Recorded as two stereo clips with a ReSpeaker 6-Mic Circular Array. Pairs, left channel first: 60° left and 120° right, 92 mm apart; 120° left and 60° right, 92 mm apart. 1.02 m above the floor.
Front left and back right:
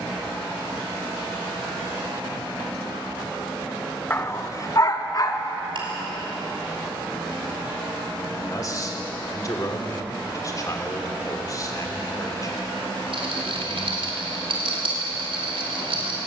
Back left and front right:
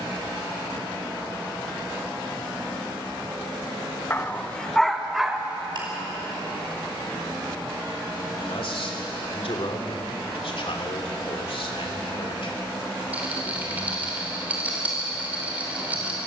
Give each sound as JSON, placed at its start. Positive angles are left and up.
{"t": 4.1, "sound": "a dog barking", "azimuth_deg": 95, "distance_m": 0.7}
{"t": 5.8, "sound": "ticking", "azimuth_deg": -90, "distance_m": 4.0}
{"t": 8.4, "sound": "a man speaking", "azimuth_deg": 110, "distance_m": 3.0}
{"t": 13.1, "sound": "a rattle", "azimuth_deg": -135, "distance_m": 3.5}